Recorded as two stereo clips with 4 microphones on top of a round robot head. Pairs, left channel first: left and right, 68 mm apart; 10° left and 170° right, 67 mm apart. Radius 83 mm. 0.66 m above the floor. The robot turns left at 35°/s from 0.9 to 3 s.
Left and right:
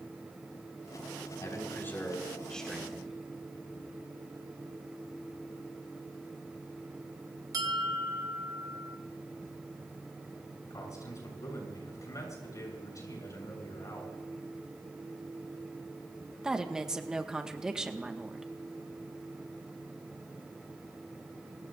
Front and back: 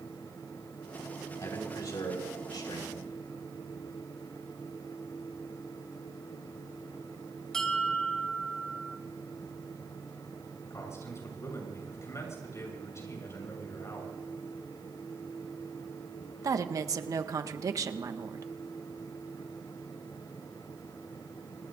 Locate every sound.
1.4 s a man speaking: 50° left, 4 m; by 3.2 s 5° right, 4 m
7.5 s a bell: 70° right, 1.6 m
10.7 s a man speaking: 50° left, 7 m
16.4 s a woman speaking: 170° right, 1.3 m